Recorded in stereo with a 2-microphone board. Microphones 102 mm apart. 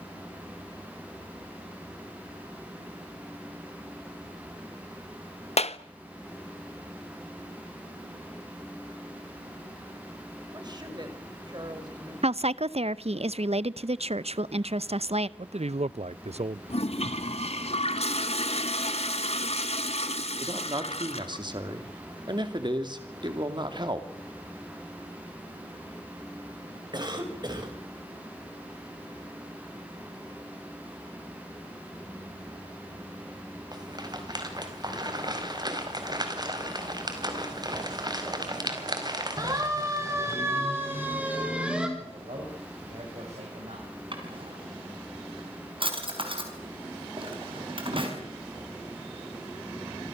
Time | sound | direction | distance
5.6 | a clap | 75° left (ahead or behind) | 1.1 m
10.5 | a woman speaking | 40° right (ahead or behind) | 4.5 m
12.2 | a woman speaking | 70° right (ahead or behind) | 0.7 m
15.4 | a man speaking | 75° right (ahead or behind) | 0.5 m
16.7 | a toilet flushing | 70° left (ahead or behind) | 2.5 m
20.4 | a man speaking | 45° right (ahead or behind) | 3 m
26.9 | a cough | 40° right (ahead or behind) | 6 m
33.7 | a rattle | 40° right (ahead or behind) | 4 m
39.4 | a siren | 35° right (ahead or behind) | 7 m
42.0 | a man speaking | 75° right (ahead or behind) | 7.5 m
44.1 | a drawer | 50° right (ahead or behind) | 5.5 m